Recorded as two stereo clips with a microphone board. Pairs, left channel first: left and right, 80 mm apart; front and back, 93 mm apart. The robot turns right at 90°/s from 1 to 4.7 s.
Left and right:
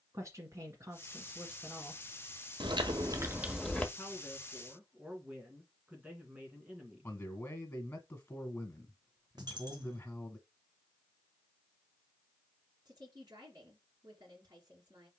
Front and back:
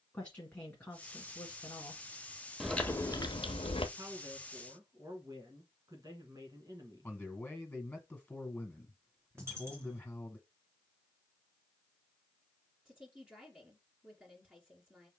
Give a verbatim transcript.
question-pained Constance worse than all. How, therefore, or when, could they have made an enemy? On their way, they met the four women, and told them how... They... To take you driving, with an enticing smile.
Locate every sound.
0.1 s a woman speaking: 70° right, 1.5 m; by 2.0 s 20° left, 1.5 m
2.6 s chewing: 95° right, 1.2 m; by 3.9 s 20° left, 1.2 m
4.0 s a man speaking: 135° left, 1.8 m; by 7.1 s 160° right, 1.8 m
7.0 s a man speaking: 55° left, 1.4 m
9.4 s a dropped coin: 115° right, 1.5 m
12.8 s a woman speaking: 105° right, 2.5 m